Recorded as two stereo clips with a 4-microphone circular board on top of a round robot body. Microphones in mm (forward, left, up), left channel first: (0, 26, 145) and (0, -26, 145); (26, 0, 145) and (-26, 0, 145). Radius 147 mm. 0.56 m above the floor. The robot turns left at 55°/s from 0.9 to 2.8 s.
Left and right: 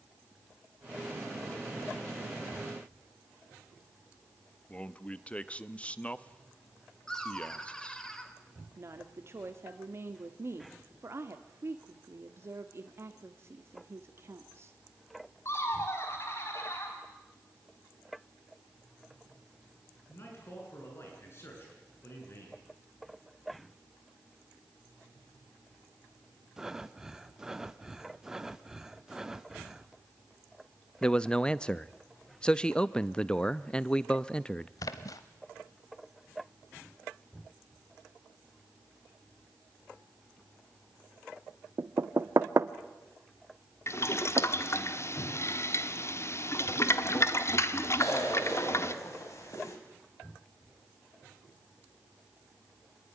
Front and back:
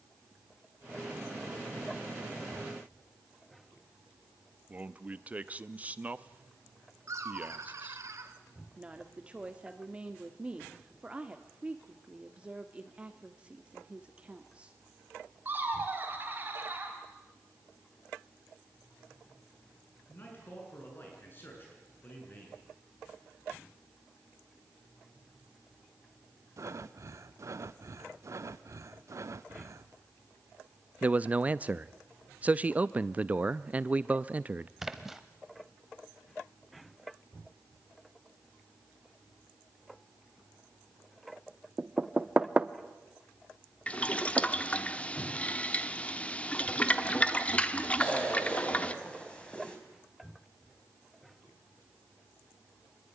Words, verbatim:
Won't we take some snuff? He asks. Not if the choice had remained with me, for I have frequently observed inaccuracies in his accounts. The knight called for a light and searched, but in vain. There was no answer, so she opened the door, and we both entered.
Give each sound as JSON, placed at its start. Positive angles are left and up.
{"t": 4.7, "sound": "a man speaking", "azimuth_deg": 140, "distance_m": 1.2}
{"t": 7.1, "sound": "laughter", "azimuth_deg": 170, "distance_m": 3.0}
{"t": 8.8, "sound": "a woman speaking", "azimuth_deg": -115, "distance_m": 1.6}
{"t": 15.4, "sound": "laughter", "azimuth_deg": 125, "distance_m": 4.5}
{"t": 20.1, "sound": "a man speaking", "azimuth_deg": 50, "distance_m": 8.5}
{"t": 26.6, "sound": "breathing", "azimuth_deg": -170, "distance_m": 1.0}
{"t": 31.0, "sound": "a man speaking", "azimuth_deg": 150, "distance_m": 0.7}
{"t": 34.8, "sound": "a splash", "azimuth_deg": 95, "distance_m": 0.8}
{"t": 41.8, "sound": "knocking", "azimuth_deg": -115, "distance_m": 0.8}
{"t": 43.9, "sound": "boiling", "azimuth_deg": 60, "distance_m": 1.2}
{"t": 48.0, "sound": "a cough", "azimuth_deg": 70, "distance_m": 5.0}